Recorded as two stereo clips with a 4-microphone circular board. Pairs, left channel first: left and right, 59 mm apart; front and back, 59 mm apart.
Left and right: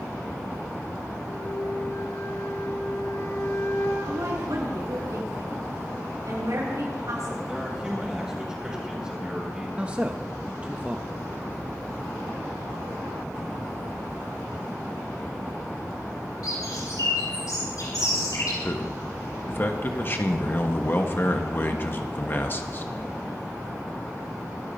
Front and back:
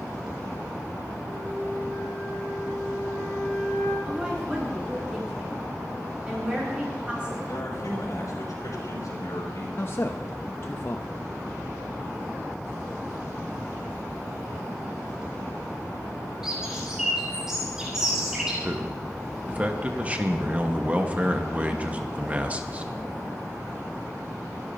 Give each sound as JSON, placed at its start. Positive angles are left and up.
{"t": 1.3, "sound": "a flute", "azimuth_deg": 50, "distance_m": 8.0}
{"t": 4.0, "sound": "a woman speaking", "azimuth_deg": -105, "distance_m": 9.0}
{"t": 7.5, "sound": "a man speaking", "azimuth_deg": -10, "distance_m": 4.5}
{"t": 9.8, "sound": "a man speaking", "azimuth_deg": -30, "distance_m": 0.6}
{"t": 16.4, "sound": "a bird", "azimuth_deg": 100, "distance_m": 6.5}
{"t": 18.6, "sound": "a man speaking", "azimuth_deg": 125, "distance_m": 1.3}